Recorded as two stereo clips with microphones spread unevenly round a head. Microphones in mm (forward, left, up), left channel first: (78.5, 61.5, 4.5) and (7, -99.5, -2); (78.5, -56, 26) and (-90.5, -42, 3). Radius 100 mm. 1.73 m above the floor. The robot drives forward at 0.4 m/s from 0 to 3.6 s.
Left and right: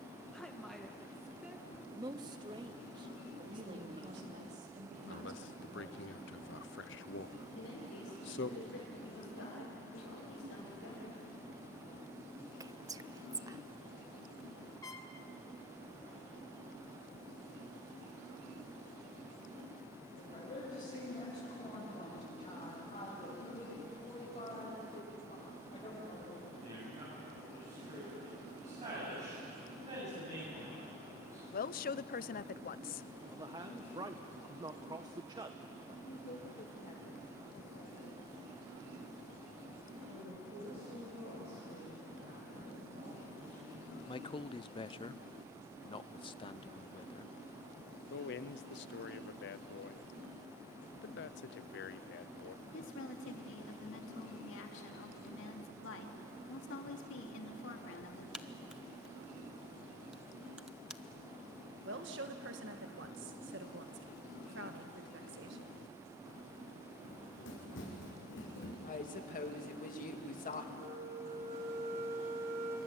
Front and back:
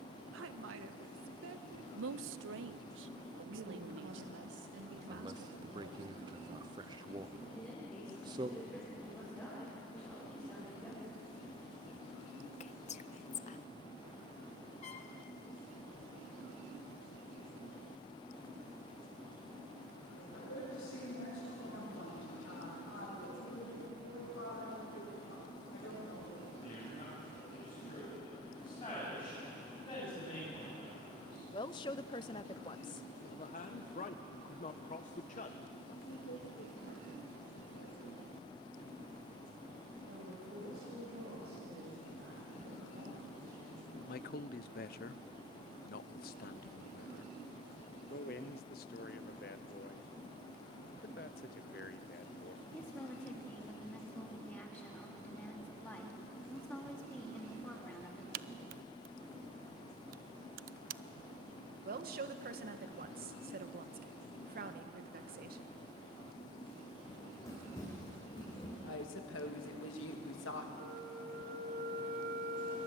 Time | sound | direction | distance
0.3 | a woman speaking | 150° left | 1.2 m
1.9 | a woman speaking | 175° left | 0.7 m
3.4 | a woman speaking | 170° right | 2.5 m
5.1 | a man speaking | 105° left | 1.0 m
7.5 | a man speaking | 80° left | 6.5 m
12.6 | whispering | 45° right | 0.6 m
14.8 | a trumpet | 10° left | 1.6 m
20.1 | a woman speaking | 15° left | 8 m
26.6 | a man speaking | 60° right | 9.5 m
31.5 | a woman speaking | 50° left | 0.6 m
33.2 | a man speaking | 45° right | 1.2 m
36.1 | a woman speaking | 25° left | 2.5 m
40.1 | a woman speaking | 155° right | 8.5 m
44.1 | a man speaking | 10° left | 0.6 m
48.1 | a man speaking | 45° left | 0.8 m
52.7 | a woman speaking | 75° left | 2.5 m
58.3 | a crack | 160° left | 0.5 m
61.9 | a woman speaking | 150° right | 1.8 m
67.0 | running footsteps | 70° left | 5 m
68.8 | a woman speaking | 25° left | 2.5 m
70.8 | a flute | 170° right | 6 m